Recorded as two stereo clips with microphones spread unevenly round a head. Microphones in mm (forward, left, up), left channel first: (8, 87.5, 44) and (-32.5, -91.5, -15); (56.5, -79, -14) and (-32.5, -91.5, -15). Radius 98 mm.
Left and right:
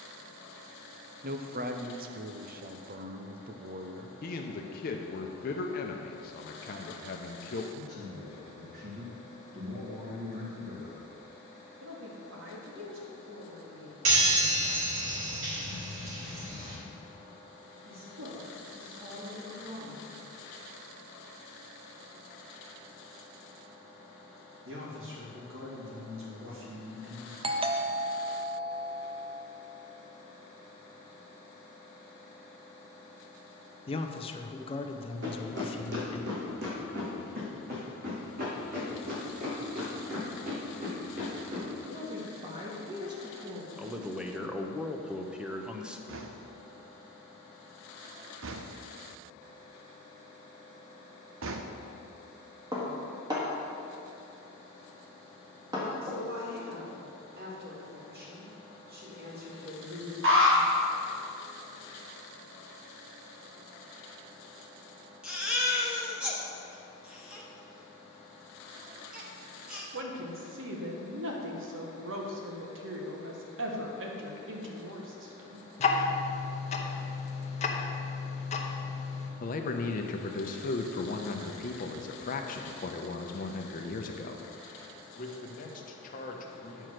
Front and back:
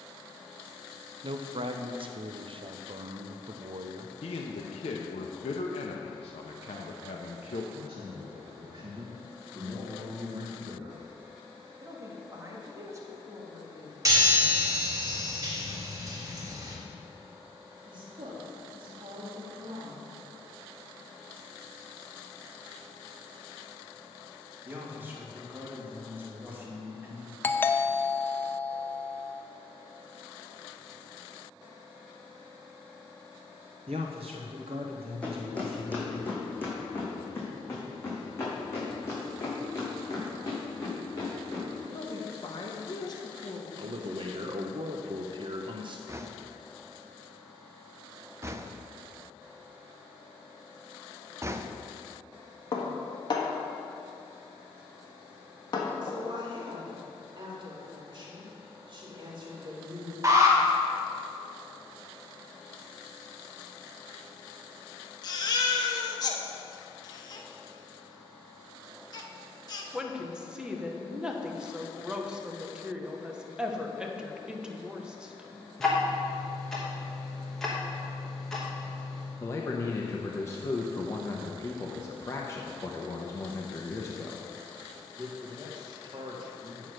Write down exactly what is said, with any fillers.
No fragments for the shall burn the warrior. He and the kid were bitter enemies on account of having killed him. It'll be fine. He was cool with me. This book is called The Crown. The officer regarded them as roughly connected. The officer regarded them as roughly connected. A little later, a whirlpool appeared on the screen. So what happened after the function? She answered with rude. One can see that nothing so gross or material has ever entered into your system. The labor needed to produce food for one hundred people was a fraction of what it was one hundred years ago. With the next charge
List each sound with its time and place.
1.2 s a man speaking: 145° right, 0.7 m
4.2 s a man speaking: 40° left, 0.6 m
7.7 s a man speaking: 145° right, 2 m
11.8 s a woman speaking: 120° right, 1.9 m
14.1 s a chime: 125° right, 2.5 m
17.9 s a woman speaking: 140° right, 2.5 m
24.6 s a man speaking: 105° right, 2.5 m
27.4 s a doorbell: 60° right, 0.5 m
33.9 s a man speaking: 140° left, 0.7 m
35.2 s footsteps: 65° right, 3 m; by 41.7 s 45° right, 6 m
41.9 s a woman speaking: 35° right, 1.5 m
43.8 s a man speaking: 160° left, 0.7 m
46.1 s knocking: 120° right, 0.6 m
52.7 s dishes clattering: 25° right, 1.4 m
56.0 s a woman speaking: 145° right, 2.5 m
60.2 s an alarm: 115° right, 1.8 m
65.2 s a baby crying: straight ahead, 1.1 m
69.9 s a woman speaking: 90° right, 1.3 m
75.8 s ticking: 95° left, 0.8 m
79.4 s a man speaking: 70° left, 0.7 m
85.2 s a man speaking: 120° left, 1.1 m